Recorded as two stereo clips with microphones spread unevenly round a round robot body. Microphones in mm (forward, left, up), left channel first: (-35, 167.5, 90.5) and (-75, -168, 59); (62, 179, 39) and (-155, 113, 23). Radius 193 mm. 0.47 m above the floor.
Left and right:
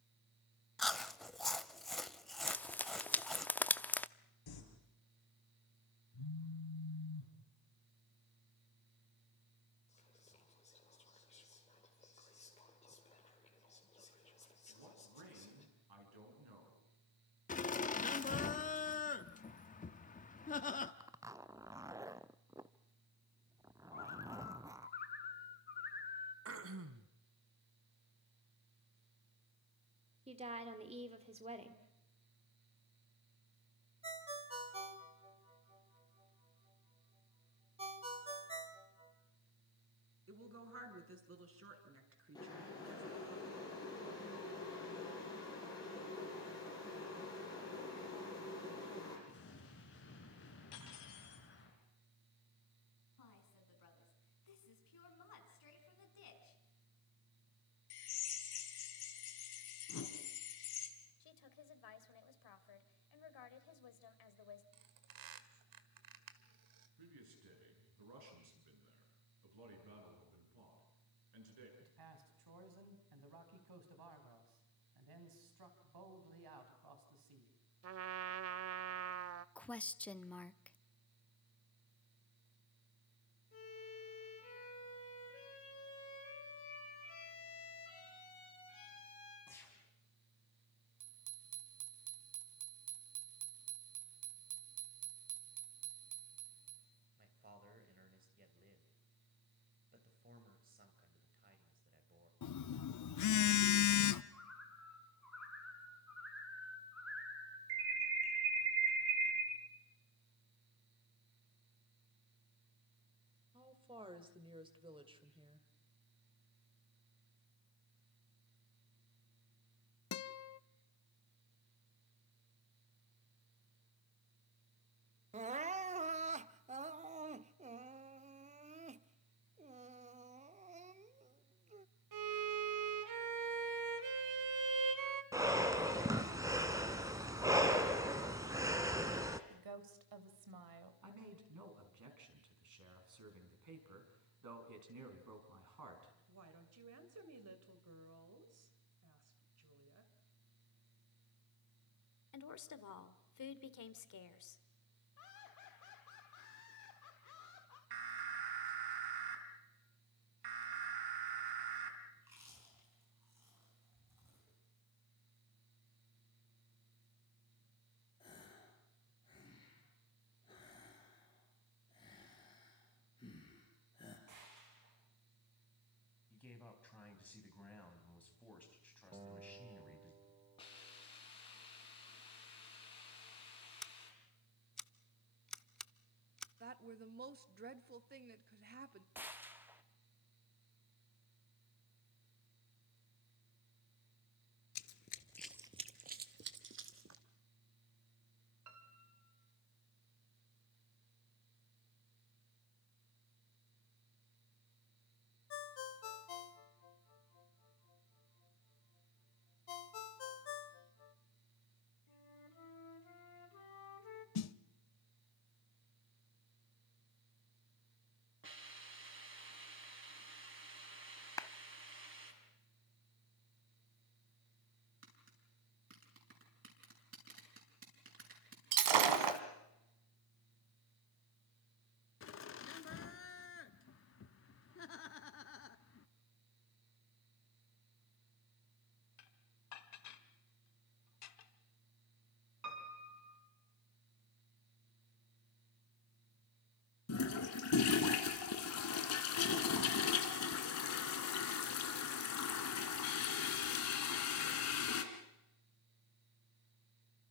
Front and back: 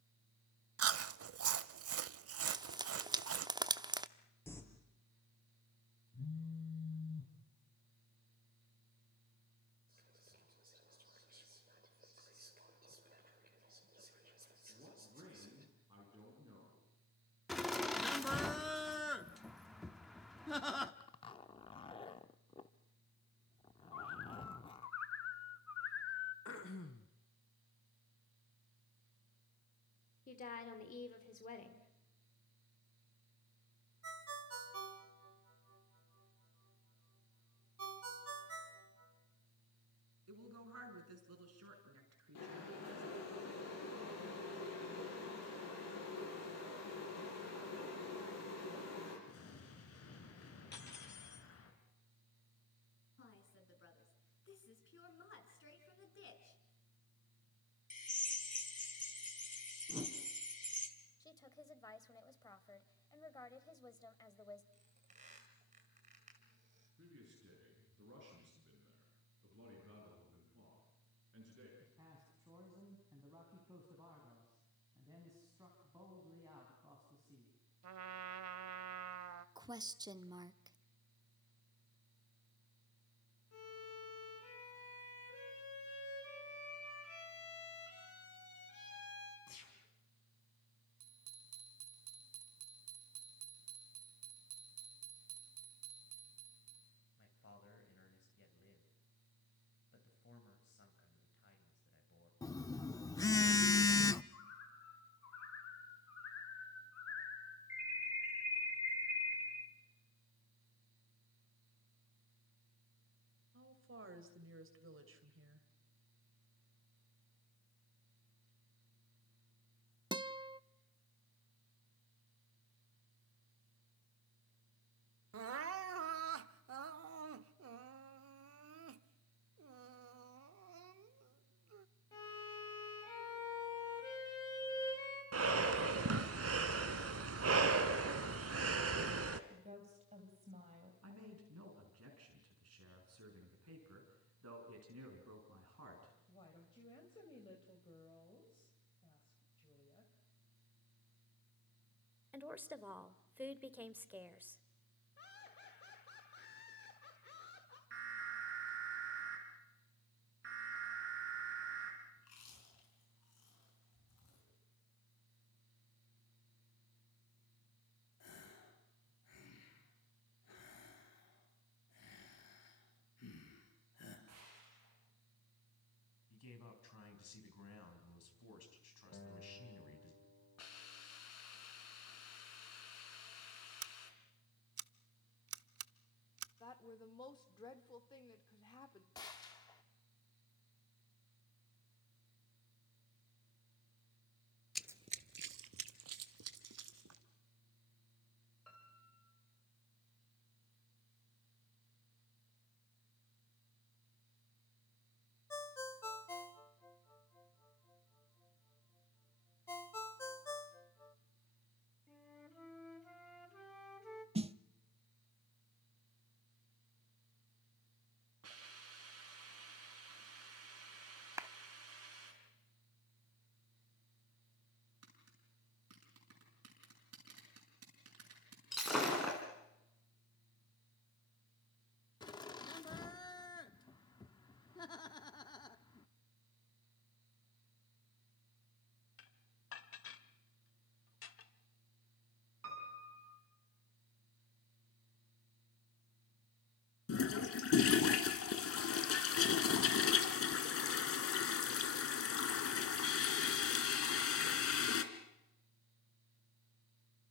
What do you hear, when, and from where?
0.8 s chewing: 170° left, 0.6 m
2.5 s frying: 175° left, 0.7 m
4.5 s crumpling: 95° left, 5 m
6.1 s a phone buzzing: 70° left, 6 m
9.9 s whispering: 155° left, 2.5 m
14.7 s a man speaking: 85° right, 8 m
17.5 s laughter: 120° left, 1.1 m
21.0 s a zipper: 35° right, 0.5 m
23.9 s a bird: 15° left, 1.3 m
26.4 s throat clearing: 40° right, 1.0 m
30.3 s a woman speaking: 35° right, 1.8 m
34.0 s a ringtone: 170° right, 3 m
40.3 s a woman speaking: 150° right, 6 m
42.4 s boiling: 5° left, 8 m
49.3 s an explosion: 25° left, 4 m
50.7 s cutlery clinking: 60° left, 9 m
53.2 s a woman speaking: 50° left, 5.5 m
57.9 s a drill: 75° left, 3.5 m
59.9 s a whoosh: 125° left, 3.5 m
61.2 s a woman speaking: 90° left, 2.5 m
64.7 s a squeak: 100° right, 1.8 m
67.0 s a man speaking: 105° right, 9 m
71.8 s a man speaking: 80° right, 3.5 m
77.8 s a trumpet: 150° right, 0.5 m
79.5 s a woman speaking: 175° left, 0.8 m
83.5 s a violin: 15° left, 7.5 m
89.5 s a gunshot: straight ahead, 5 m
91.0 s a bicycle bell: 135° right, 3.5 m
97.2 s a man speaking: 35° right, 3.5 m
102.4 s a phone buzzing: 90° left, 1.0 m
104.3 s a bird: 10° right, 4 m
107.7 s an alarm: 80° right, 8 m
113.5 s a woman speaking: 170° right, 3 m
120.1 s a guitar: 125° left, 0.5 m
125.3 s crying: 165° right, 0.6 m
132.1 s a violin: 65° right, 1.8 m
135.3 s breathing: straight behind, 1.6 m
139.5 s a woman speaking: 95° right, 2.5 m
141.0 s a man speaking: 130° right, 6 m
146.3 s a woman speaking: 60° right, 3 m
152.3 s a woman speaking: 115° left, 1.8 m
155.2 s laughter: 55° left, 1.5 m
157.9 s an alarm: 100° right, 3 m
162.2 s chewing: 15° right, 6 m
168.2 s a gasp: 5° left, 3 m
174.3 s a gunshot: 130° right, 9.5 m
176.3 s a man speaking: 5° right, 4.5 m
179.1 s a guitar: 25° right, 1.8 m
180.6 s a hiss: 5° left, 3 m
183.8 s scissors: 170° left, 0.5 m
186.6 s a woman speaking: 55° right, 0.9 m
189.2 s a gunshot: 35° right, 1.3 m
194.8 s running footsteps: 105° left, 0.7 m; by 197.2 s 150° right, 2 m
198.7 s a piano: 75° right, 2.5 m
205.5 s a ringtone: 100° left, 1.3 m
212.1 s a flute: 110° left, 2.5 m
214.3 s a snare drum: 130° left, 0.7 m
218.4 s a hiss: 150° right, 5.5 m
221.4 s a clap: 165° left, 0.7 m
225.0 s tapping: 150° right, 7 m
228.7 s breaking glass: 75° right, 2 m
232.2 s laughter: 80° left, 0.8 m
239.2 s dishes clattering: 40° left, 1.4 m
242.6 s a piano: 130° right, 4.5 m
247.1 s a toilet flushing: 35° left, 2 m